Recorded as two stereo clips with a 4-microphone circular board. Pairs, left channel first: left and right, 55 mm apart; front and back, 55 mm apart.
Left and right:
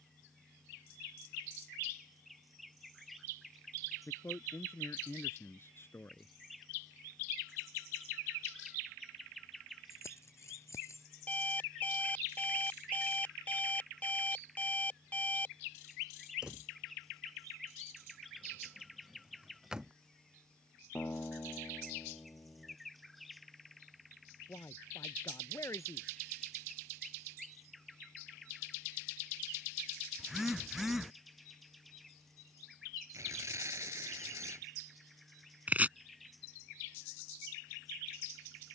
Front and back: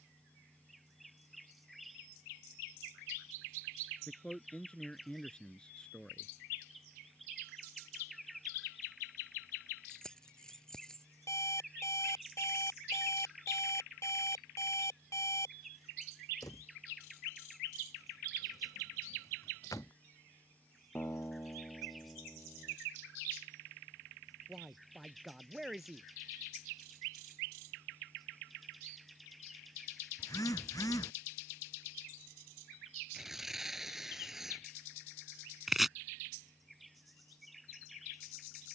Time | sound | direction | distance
4.1 | a man speaking | 70° left | ?
9.9 | keys jangling | 75° left | ?
11.3 | an alarm clock | 30° left | ?
16.4 | a drawer | 10° right | ?
20.9 | a guitar | 45° left | ?
24.5 | a man speaking | 95° left | ?
30.2 | a phone buzzing | 5° right | ?
33.1 | tearing paper | 100° right | ?
35.7 | chopping | 100° right | ?